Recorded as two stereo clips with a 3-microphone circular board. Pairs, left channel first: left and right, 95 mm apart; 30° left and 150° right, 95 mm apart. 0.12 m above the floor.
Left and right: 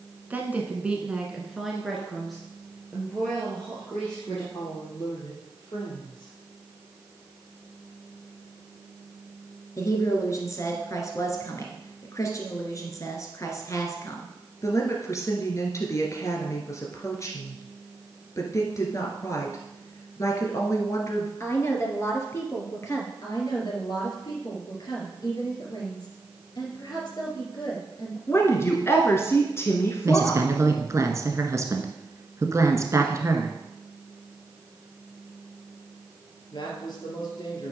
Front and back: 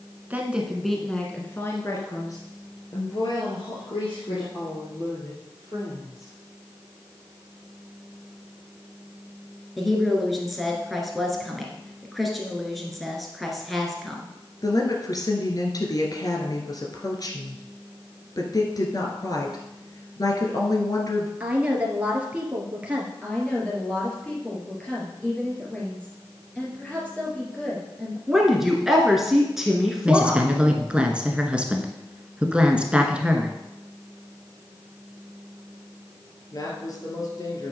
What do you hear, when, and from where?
0.3 s a woman speaking: 120° right, 1.3 m; by 4.4 s 10° left, 3 m
4.5 s a woman speaking: 80° left, 3.5 m
9.8 s a woman speaking: 120° left, 2 m
14.6 s a woman speaking: 50° left, 1.7 m
21.4 s a woman speaking: 140° left, 1.9 m
23.2 s a woman speaking: 105° left, 3 m
28.3 s a woman speaking: 125° left, 1.4 m
30.1 s a woman speaking: 80° right, 1.3 m
36.5 s a man speaking: 70° left, 3 m